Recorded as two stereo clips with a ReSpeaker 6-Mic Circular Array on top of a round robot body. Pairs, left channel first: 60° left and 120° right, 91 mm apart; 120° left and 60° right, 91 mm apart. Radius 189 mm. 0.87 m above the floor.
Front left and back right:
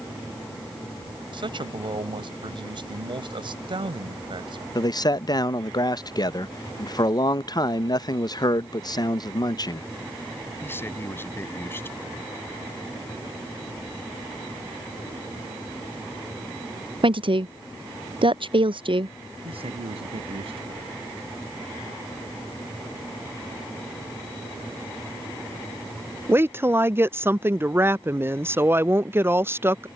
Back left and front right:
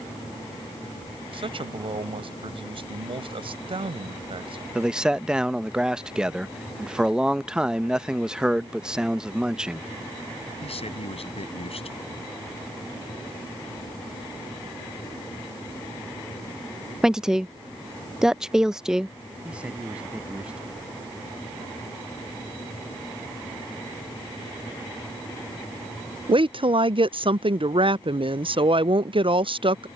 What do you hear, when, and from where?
1.3 s a man speaking: 85° right
4.8 s a man speaking: 20° left
10.6 s a man speaking: 125° left
17.0 s a woman speaking: 145° right
19.4 s a man speaking: 140° right
26.3 s a woman speaking: 55° right